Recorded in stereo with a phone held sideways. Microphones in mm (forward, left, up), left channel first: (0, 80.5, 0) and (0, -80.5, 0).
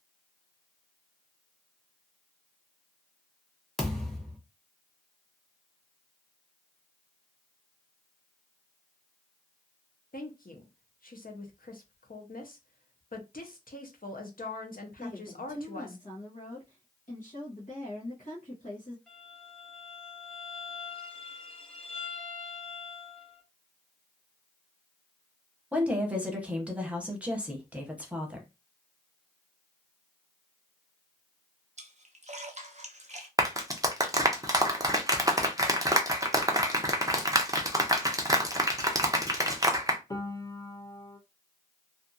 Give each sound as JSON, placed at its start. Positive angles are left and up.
{"t": 3.8, "sound": "a thud", "side_deg": 0, "distance_m": 0.7}
{"t": 10.1, "sound": "a woman speaking", "side_deg": 65, "distance_m": 0.7}
{"t": 15.0, "sound": "a woman speaking", "side_deg": 55, "distance_m": 1.0}
{"t": 19.1, "sound": "a violin", "side_deg": 5, "distance_m": 0.9}
{"t": 25.7, "sound": "a woman speaking", "side_deg": -10, "distance_m": 0.8}
{"t": 31.8, "sound": "a splash", "side_deg": -50, "distance_m": 0.5}
{"t": 33.4, "sound": "a clap", "side_deg": -20, "distance_m": 0.5}
{"t": 40.1, "sound": "a piano", "side_deg": 25, "distance_m": 0.6}